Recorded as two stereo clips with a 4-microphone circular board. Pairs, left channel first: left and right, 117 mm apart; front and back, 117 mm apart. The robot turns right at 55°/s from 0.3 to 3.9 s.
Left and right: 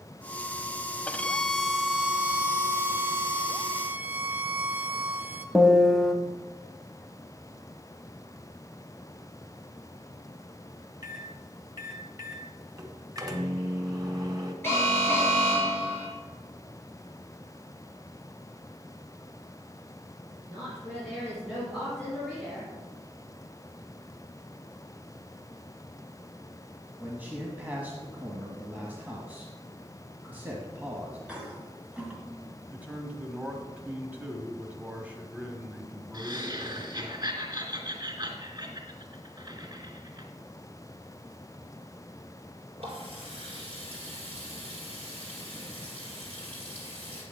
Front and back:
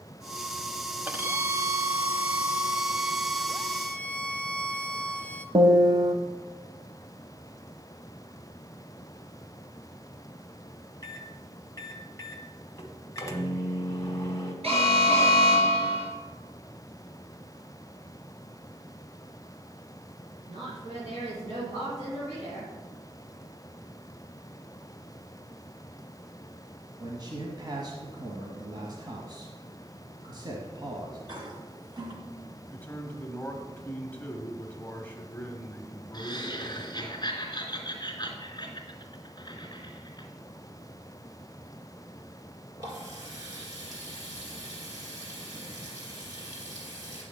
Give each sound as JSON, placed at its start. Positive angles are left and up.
{"t": 1.1, "sound": "a violin", "azimuth_deg": 150, "distance_m": 0.5}
{"t": 5.5, "sound": "a piano", "azimuth_deg": -175, "distance_m": 0.6}
{"t": 11.0, "sound": "a microwave", "azimuth_deg": -50, "distance_m": 1.4}
{"t": 14.6, "sound": "an alarm", "azimuth_deg": 160, "distance_m": 4.5}
{"t": 20.5, "sound": "a woman speaking", "azimuth_deg": 180, "distance_m": 4.5}
{"t": 27.0, "sound": "a man speaking", "azimuth_deg": -160, "distance_m": 1.3}
{"t": 31.3, "sound": "a toilet flushing", "azimuth_deg": -165, "distance_m": 2.0}
{"t": 32.7, "sound": "a man speaking", "azimuth_deg": -40, "distance_m": 0.9}
{"t": 36.1, "sound": "laughter", "azimuth_deg": -45, "distance_m": 2.5}
{"t": 42.8, "sound": "a running tap", "azimuth_deg": -120, "distance_m": 4.0}